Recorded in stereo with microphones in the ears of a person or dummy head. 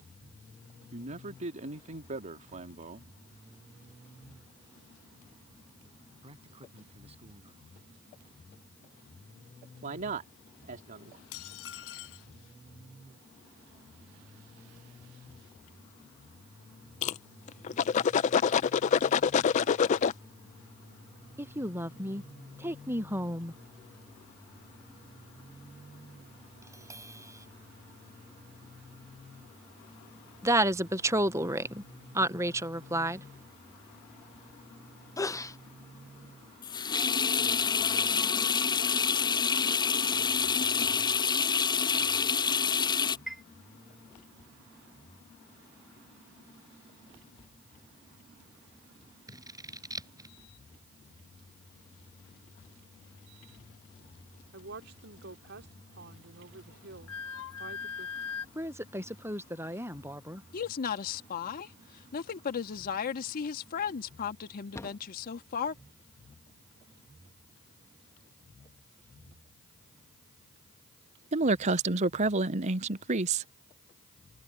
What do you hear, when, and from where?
0.9 s a man speaking: 40° right (ahead or behind)
6.2 s a man speaking: 35° right (ahead or behind)
9.8 s a man speaking: 45° right (ahead or behind)
11.3 s dishes clattering: 85° left
17.0 s a whoosh: 40° left (ahead or behind)
21.4 s a woman speaking: 10° right (ahead or behind)
26.6 s tapping: 15° right (ahead or behind)
30.4 s a woman speaking: 20° right (ahead or behind)
35.2 s a sneeze: 20° left (ahead or behind)
36.6 s a running tap: 30° left (ahead or behind)
43.3 s a chime: centre (ahead or behind)
49.3 s scissors: 20° right (ahead or behind)
54.5 s a woman speaking: 65° right (ahead or behind)
57.1 s a flute: 90° left
58.5 s a woman speaking: 10° right (ahead or behind)
60.5 s a woman speaking: 55° left (ahead or behind)
64.8 s a cupboard door: 15° left (ahead or behind)
71.3 s a woman speaking: 45° right (ahead or behind)